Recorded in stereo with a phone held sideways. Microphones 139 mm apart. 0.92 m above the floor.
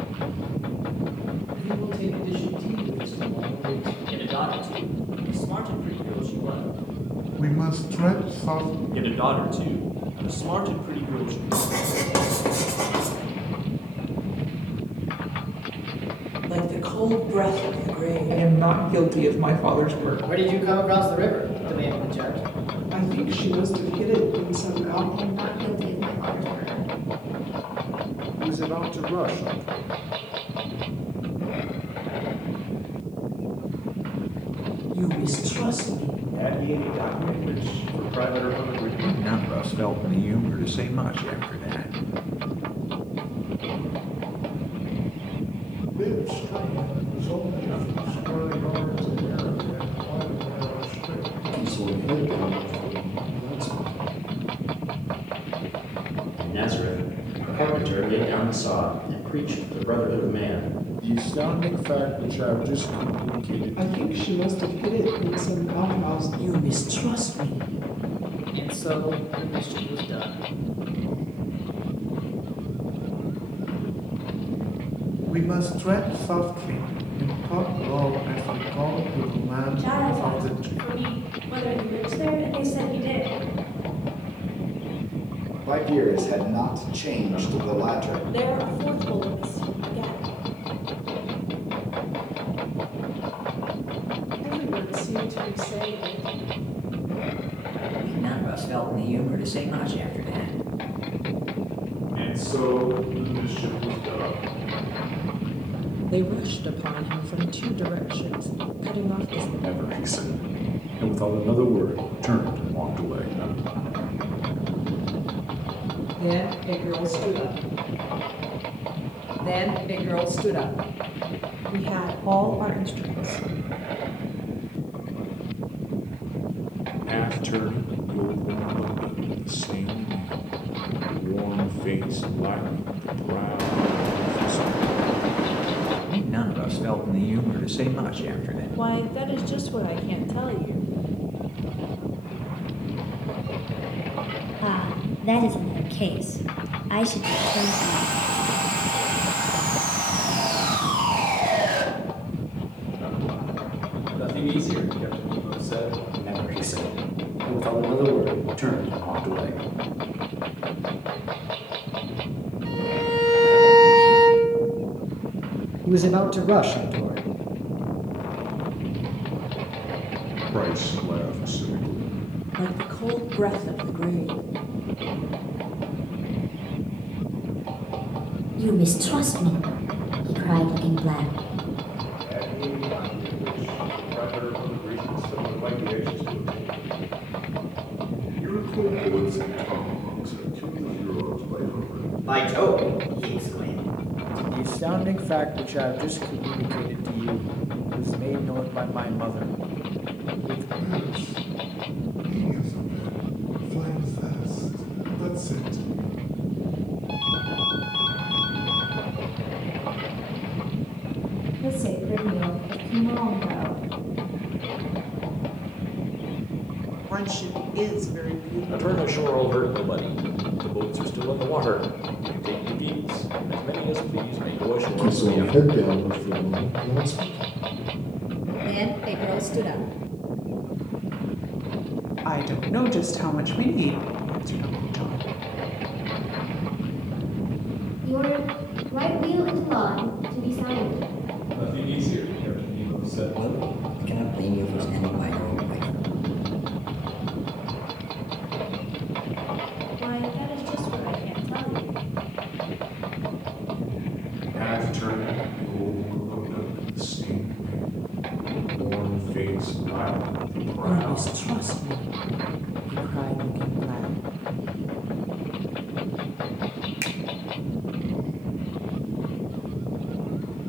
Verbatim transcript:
He will take a dish of tea with us tomorrow. Get a daughter too. A smart and pretty girl she was. We must tread softly. Get a daughter too. A smart and pretty girl she was. Like the cold breath of the grave. I am not guilty of my father's murder. Where did you come across the river? Demanded the judge. I think she must have hid it in some alcohol. I am not guilty of my father's murder. He was about to rush. You mistrust me. Had he any documents for private or public review? None of us felt any humor to say much after that. Bib Strain was only a few square yards in area and quite a narrow strip. He saw the head coming from Nazareth, a carpenter laid down the sod and preached the brotherhood of man. The astounding fact which I have just communicated. I think she must have hid it in some outhouse. You mistrust me. And so the mischief was done. We must tread softly and talk low as we go to the land Dad of the tree. For me, whether he lives there, and they said he did. Five years had not changed the latter. There are fourth wilderness again. Everyone seemed to be saying it. None of us felt any humor to say much after that. And so the mischief was done. They rushed upon him from two directions, cutting off his never, he said, and without another word, turned and walked away. Then a girl stood up. Then a girl stood up. We had all our instruments. Half turning, the old woman looked up at the standing man, the worn face lighting the brow of his son. None of us felt in the humor to say much after that. Why, that is just what I can't tell you. Ah, that is another case. I should be turned Nothing easier, Captain Nemo said. Never, he said. And without another word, he turned and walked away. He was about to rush toward him. Price laughed cynically. Like the cold breath of the grave. You mistrust me, he cried, looking black. Your cold bullets and tomahawks have killed the heroes by hundred. By Jove, he exclaimed. The astounding fact which I have just communicated to you was made known by my mother. With yes, he is a man, flying fast. That's it. The sacred meal of Kumambo. Friendship is very beautiful. A turn ashore will hurt nobody. The boats are still in the water. You can take the beats. As many as please may go ashore. Keep so your head down for a moment. Then a girl stood up. I don't know just how much we need, answered Uncle John. Your right wheel is line to be silent. Nothing easier, Captain Nemo said. Well, I cannot blame you for standing by your own wife. Why, that is just what I can't tell you. Half turning, the old woman looked up at the same man, worn face, violent, and proud. You mistrust me, he cried, looking black.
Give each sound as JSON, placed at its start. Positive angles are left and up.
{"t": 1.5, "sound": "a man speaking", "side_deg": -70, "distance_m": 1.2}
{"t": 4.1, "sound": "a man speaking", "side_deg": -80, "distance_m": 2.5}
{"t": 7.4, "sound": "a man speaking", "side_deg": 10, "distance_m": 1.0}
{"t": 8.9, "sound": "a man speaking", "side_deg": -40, "distance_m": 1.0}
{"t": 11.5, "sound": "writing", "side_deg": 20, "distance_m": 1.8}
{"t": 16.5, "sound": "a woman speaking", "side_deg": -80, "distance_m": 3.0}
{"t": 18.3, "sound": "a woman speaking", "side_deg": -55, "distance_m": 1.0}
{"t": 20.3, "sound": "a man speaking", "side_deg": -80, "distance_m": 2.0}
{"t": 22.9, "sound": "a woman speaking", "side_deg": -80, "distance_m": 1.8}
{"t": 25.1, "sound": "a woman speaking", "side_deg": -50, "distance_m": 3.0}
{"t": 28.4, "sound": "a man speaking", "side_deg": -15, "distance_m": 0.8}
{"t": 34.9, "sound": "a woman speaking", "side_deg": 10, "distance_m": 2.5}
{"t": 36.3, "sound": "a man speaking", "side_deg": 30, "distance_m": 1.5}
{"t": 39.0, "sound": "a man speaking", "side_deg": 10, "distance_m": 0.6}
{"t": 45.9, "sound": "a man speaking", "side_deg": 25, "distance_m": 3.0}
{"t": 51.4, "sound": "a man speaking", "side_deg": -40, "distance_m": 1.9}
{"t": 56.4, "sound": "a man speaking", "side_deg": 65, "distance_m": 2.0}
{"t": 61.0, "sound": "a man speaking", "side_deg": -35, "distance_m": 0.9}
{"t": 63.8, "sound": "a woman speaking", "side_deg": 65, "distance_m": 1.7}
{"t": 66.4, "sound": "a woman speaking", "side_deg": -70, "distance_m": 1.4}
{"t": 68.5, "sound": "a man speaking", "side_deg": 30, "distance_m": 0.8}
{"t": 75.3, "sound": "a man speaking", "side_deg": -10, "distance_m": 1.3}
{"t": 79.7, "sound": "a woman speaking", "side_deg": -55, "distance_m": 3.5}
{"t": 85.7, "sound": "a man speaking", "side_deg": -60, "distance_m": 1.5}
{"t": 88.3, "sound": "a woman speaking", "side_deg": 50, "distance_m": 1.0}
{"t": 94.4, "sound": "a woman speaking", "side_deg": 25, "distance_m": 2.5}
{"t": 98.0, "sound": "a man speaking", "side_deg": -75, "distance_m": 1.9}
{"t": 102.2, "sound": "a man speaking", "side_deg": -55, "distance_m": 2.0}
{"t": 106.1, "sound": "a woman speaking", "side_deg": -35, "distance_m": 0.6}
{"t": 109.6, "sound": "a man speaking", "side_deg": -20, "distance_m": 0.9}
{"t": 116.2, "sound": "a woman speaking", "side_deg": -45, "distance_m": 2.5}
{"t": 119.4, "sound": "a woman speaking", "side_deg": 10, "distance_m": 1.0}
{"t": 121.7, "sound": "a woman speaking", "side_deg": -40, "distance_m": 0.7}
{"t": 127.1, "sound": "a man speaking", "side_deg": 65, "distance_m": 0.6}
{"t": 133.6, "sound": "a pop", "side_deg": -10, "distance_m": 3.0}
{"t": 136.1, "sound": "a man speaking", "side_deg": -5, "distance_m": 0.8}
{"t": 138.8, "sound": "a woman speaking", "side_deg": 40, "distance_m": 0.6}
{"t": 144.6, "sound": "a woman speaking", "side_deg": 55, "distance_m": 0.7}
{"t": 147.2, "sound": "sawing", "side_deg": -85, "distance_m": 1.3}
{"t": 154.2, "sound": "a man speaking", "side_deg": 15, "distance_m": 2.5}
{"t": 156.2, "sound": "a man speaking", "side_deg": -15, "distance_m": 1.6}
{"t": 162.7, "sound": "a violin", "side_deg": -30, "distance_m": 1.3}
{"t": 165.9, "sound": "a man speaking", "side_deg": -45, "distance_m": 0.6}
{"t": 170.5, "sound": "a man speaking", "side_deg": -20, "distance_m": 0.6}
{"t": 172.6, "sound": "a woman speaking", "side_deg": 25, "distance_m": 0.6}
{"t": 178.6, "sound": "a woman speaking", "side_deg": -35, "distance_m": 1.2}
{"t": 182.2, "sound": "a man speaking", "side_deg": -25, "distance_m": 3.0}
{"t": 188.4, "sound": "a man speaking", "side_deg": -40, "distance_m": 2.5}
{"t": 192.3, "sound": "a man speaking", "side_deg": 15, "distance_m": 2.5}
{"t": 194.5, "sound": "a man speaking", "side_deg": -15, "distance_m": 0.6}
{"t": 200.8, "sound": "a man speaking", "side_deg": -35, "distance_m": 2.5}
{"t": 207.1, "sound": "a ringtone", "side_deg": -35, "distance_m": 1.0}
{"t": 211.6, "sound": "a woman speaking", "side_deg": -10, "distance_m": 3.0}
{"t": 217.1, "sound": "a woman speaking", "side_deg": -20, "distance_m": 1.0}
{"t": 218.7, "sound": "a man speaking", "side_deg": 20, "distance_m": 0.7}
{"t": 224.9, "sound": "a man speaking", "side_deg": 65, "distance_m": 2.0}
{"t": 228.7, "sound": "a woman speaking", "side_deg": -70, "distance_m": 0.9}
{"t": 232.2, "sound": "a woman speaking", "side_deg": 25, "distance_m": 0.7}
{"t": 238.1, "sound": "a woman speaking", "side_deg": -75, "distance_m": 3.0}
{"t": 241.5, "sound": "a man speaking", "side_deg": -65, "distance_m": 4.0}
{"t": 243.4, "sound": "a man speaking", "side_deg": 70, "distance_m": 1.2}
{"t": 250.0, "sound": "a woman speaking", "side_deg": 40, "distance_m": 2.0}
{"t": 254.6, "sound": "a man speaking", "side_deg": 20, "distance_m": 2.5}
{"t": 260.8, "sound": "a woman speaking", "side_deg": -15, "distance_m": 0.7}
{"t": 267.0, "sound": "a finger snap", "side_deg": -20, "distance_m": 0.8}